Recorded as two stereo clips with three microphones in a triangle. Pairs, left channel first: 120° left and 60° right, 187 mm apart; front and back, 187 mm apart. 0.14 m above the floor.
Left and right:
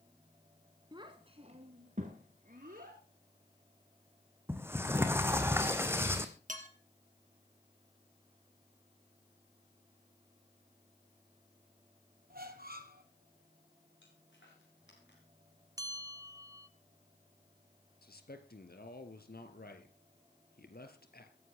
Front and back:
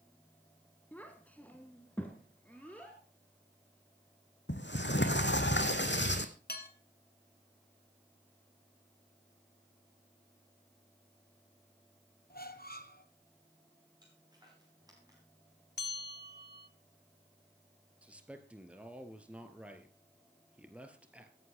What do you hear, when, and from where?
0.9 s a child speaking: 70° right, 1.3 m; by 3.0 s 80° right, 2 m
4.5 s a sliding door: 15° left, 1.5 m
6.5 s dishes clattering: 20° right, 2 m
12.3 s a squeak: 30° right, 1.2 m
14.0 s footsteps: 115° left, 9 m; by 15.2 s 110° left, 8.5 m
15.8 s a bell: 10° left, 0.7 m
18.0 s a man speaking: 95° left, 2.5 m